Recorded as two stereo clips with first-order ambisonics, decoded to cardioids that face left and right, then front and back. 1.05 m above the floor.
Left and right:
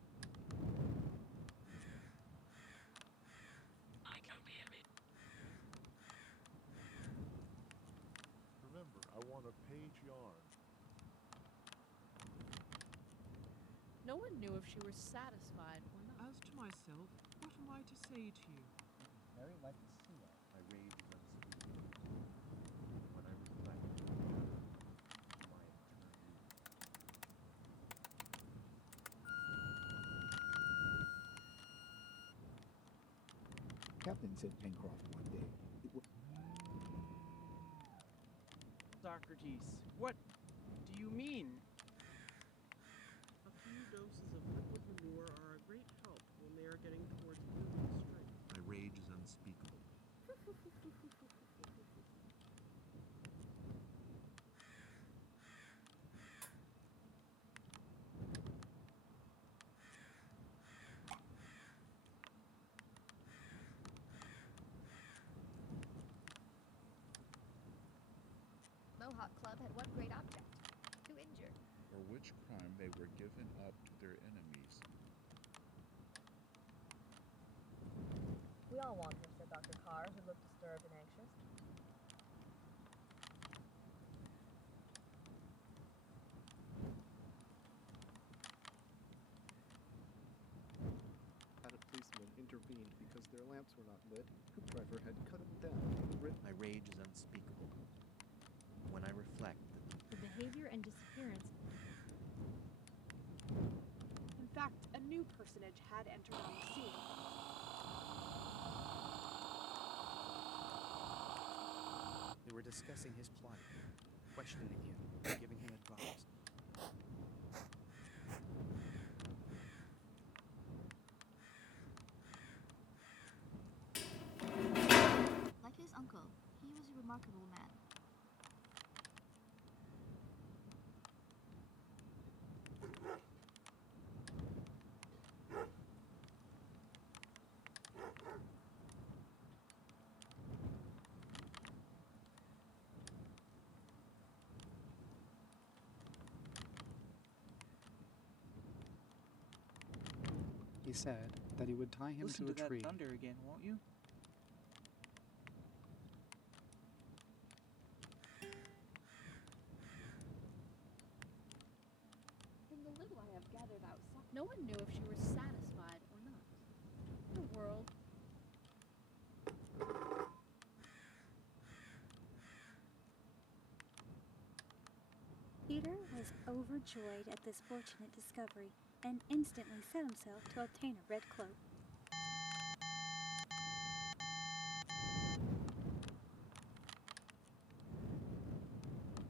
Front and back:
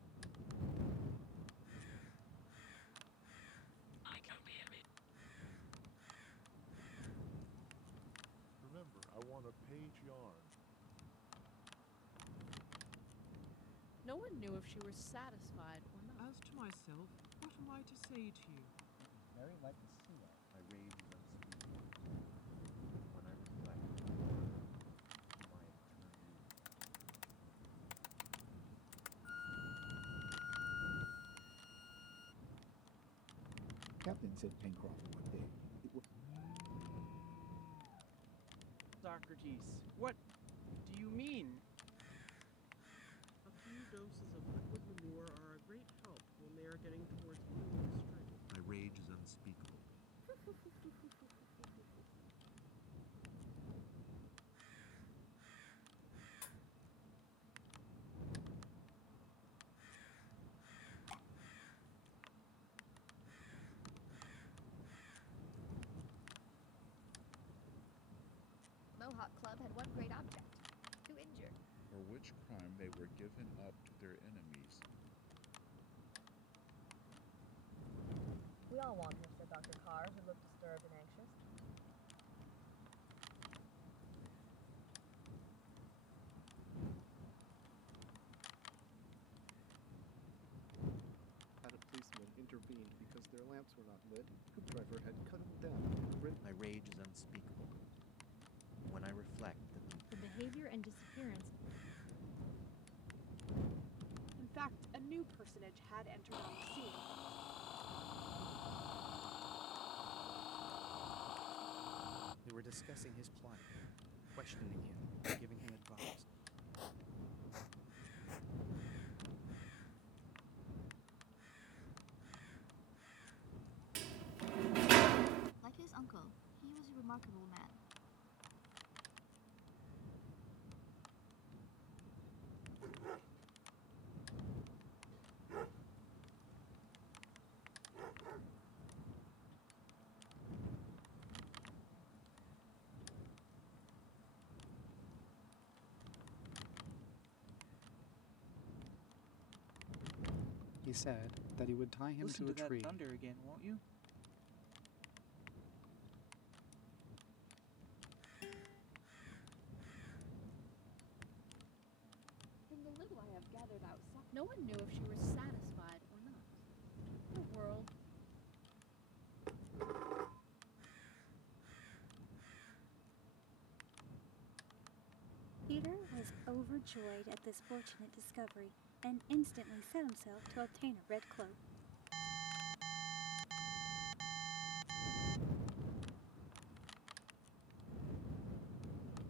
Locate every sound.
4.0 s whispering: 5° right
8.6 s a man speaking: 155° right
14.0 s a woman speaking: 80° right
16.2 s a woman speaking: 20° right
19.0 s a man speaking: 5° right
20.5 s a man speaking: 80° right
26.5 s typing on a keyboard: 15° left
29.2 s a flute: 75° left
34.0 s a man speaking: 155° left
36.1 s an alarm: 50° right
39.0 s a man speaking: 155° left
43.5 s a woman speaking: 90° right
48.5 s a man speaking: 20° right
50.2 s laughter: straight behind
56.4 s a pop: 10° right
61.1 s dripping: 70° right
68.9 s a woman speaking: 35° left
71.9 s a man speaking: 65° right
78.7 s a woman speaking: 175° right
91.6 s a man speaking: 160° left
96.4 s a man speaking: 60° right
100.1 s a woman speaking: 40° left
104.4 s a woman speaking: 125° right
106.3 s a blender: 55° right
112.5 s a man speaking: 175° left
115.2 s footsteps: 15° right; by 118.4 s 50° right
124.0 s a sliding door: 150° left
125.6 s a woman speaking: straight ahead
132.8 s a dog barking: 140° right
150.8 s a man speaking: 15° left
152.2 s a woman speaking: 130° right
158.4 s a guitar: 20° right
162.7 s a woman speaking: 25° left
164.3 s a woman speaking: 175° right
169.5 s dishes clattering: 140° right
175.7 s a woman speaking: 175° right
182.1 s an alarm: 175° left